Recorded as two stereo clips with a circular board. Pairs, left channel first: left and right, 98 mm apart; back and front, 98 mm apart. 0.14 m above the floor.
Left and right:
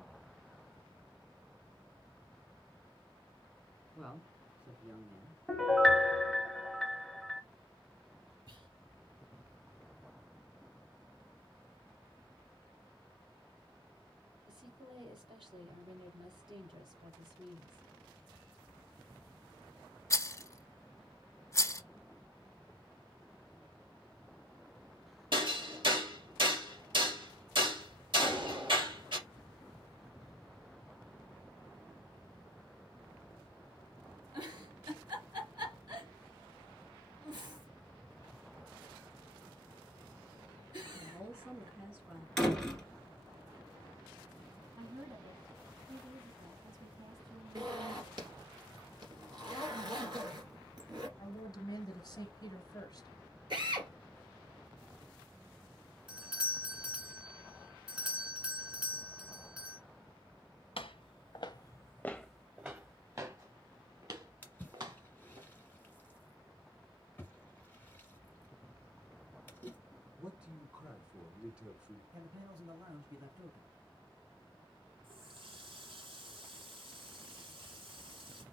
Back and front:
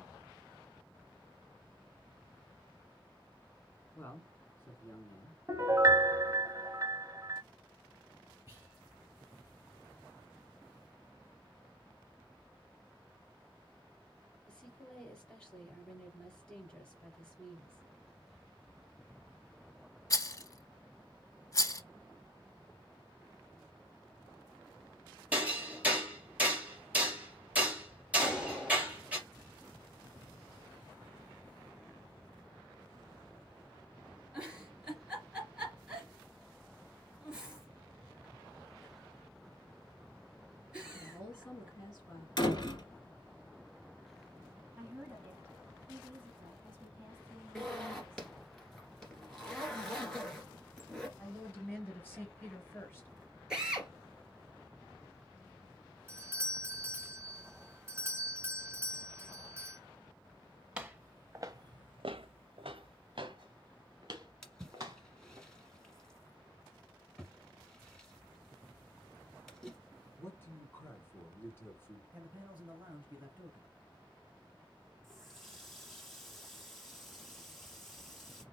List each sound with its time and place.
4.0 s a man speaking: 175° left, 1.2 m; by 5.4 s 140° right, 1.5 m
5.5 s a piano: straight ahead, 0.8 m
8.5 s whispering: 65° right, 3 m
14.4 s a woman speaking: 100° right, 2.5 m
20.1 s a rattle: 140° left, 0.5 m
25.3 s hammering: 70° right, 3 m
28.2 s a gunshot: 80° right, 3 m
34.3 s a giggle: 75° right, 3 m
40.9 s a woman speaking: 170° right, 1.7 m
42.4 s a door slam: 170° left, 1.6 m
44.8 s a woman speaking: 65° right, 3 m
47.5 s a zipper: 95° right, 1.8 m
51.2 s a woman speaking: 120° left, 1.6 m
53.5 s a drill: 80° right, 2.5 m
56.1 s a doorbell: 30° right, 1.6 m
60.8 s footsteps: 80° left, 0.8 m; by 65.4 s 50° right, 2 m
64.4 s a splash: 110° left, 1.3 m
70.2 s a man speaking: 155° right, 1.5 m
72.1 s a man speaking: 65° right, 2.5 m
75.0 s a running tap: 95° right, 2 m